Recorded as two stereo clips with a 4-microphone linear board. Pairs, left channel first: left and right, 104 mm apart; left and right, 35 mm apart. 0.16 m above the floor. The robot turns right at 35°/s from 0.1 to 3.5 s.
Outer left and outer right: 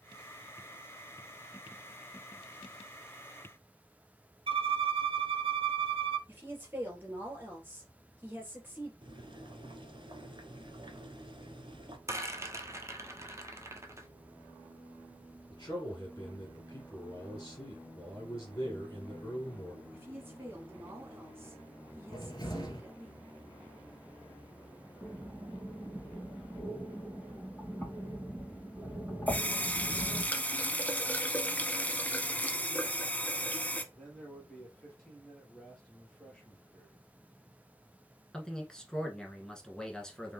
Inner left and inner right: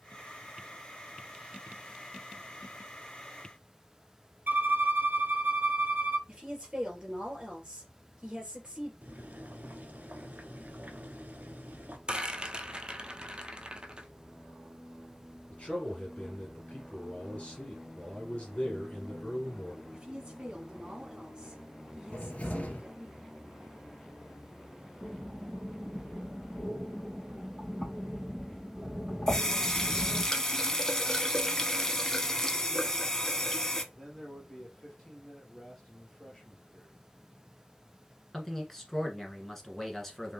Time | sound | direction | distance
4.5 | a violin | 65° right (ahead or behind) | 0.6 m
6.3 | a woman speaking | 20° right (ahead or behind) | 2.5 m
9.0 | boiling | 55° right (ahead or behind) | 0.8 m
12.1 | a rattle | 30° right (ahead or behind) | 0.7 m
15.5 | a man speaking | 25° left (ahead or behind) | 2.0 m
19.9 | a woman speaking | 25° right (ahead or behind) | 1.1 m
22.1 | a cupboard door | 45° left (ahead or behind) | 1.0 m
25.0 | breathing | 5° left (ahead or behind) | 2.5 m
29.3 | a running tap | 15° left (ahead or behind) | 0.7 m
33.9 | a man speaking | 5° left (ahead or behind) | 3 m
38.3 | a man speaking | 5° left (ahead or behind) | 1.5 m